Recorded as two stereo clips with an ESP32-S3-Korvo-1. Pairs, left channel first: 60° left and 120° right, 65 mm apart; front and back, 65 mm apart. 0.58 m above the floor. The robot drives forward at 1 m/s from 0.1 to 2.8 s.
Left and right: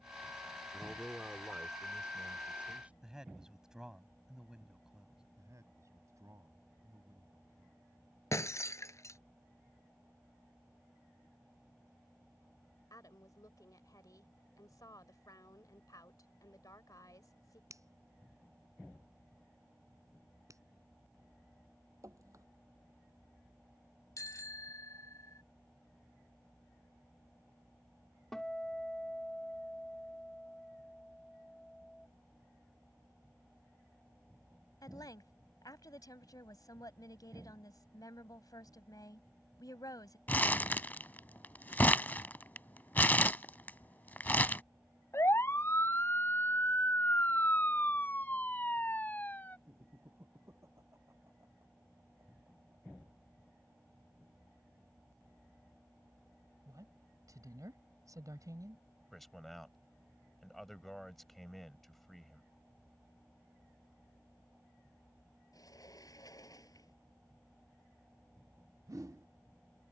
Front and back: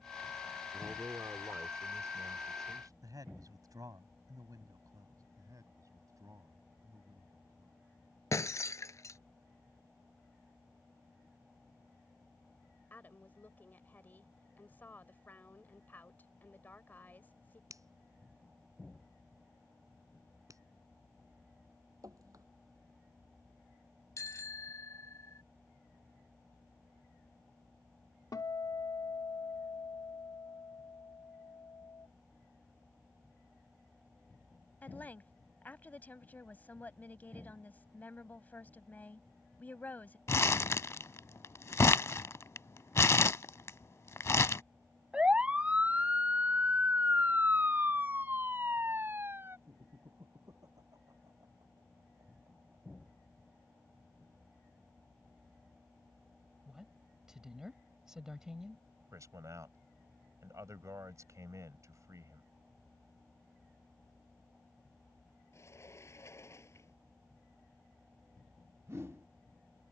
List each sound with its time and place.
0.7 s a man speaking: 160° left; by 2.9 s 175° left
3.0 s a man speaking: 160° left
5.4 s a man speaking: 155° right
8.3 s breaking glass: 30° left
12.9 s a woman speaking: 55° left
17.7 s a finger snap: 150° right
22.0 s dripping: 155° right
24.2 s a bicycle bell: 30° left
28.3 s a guitar: 20° right
34.8 s a woman speaking: 60° left
40.3 s crumpling: 10° left
45.1 s a siren: 105° left; by 49.6 s 125° left
49.7 s laughter: 165° right
56.6 s a woman speaking: 100° right
59.1 s a man speaking: 150° left
65.5 s a sliding door: 40° left
68.9 s a whoosh: 140° right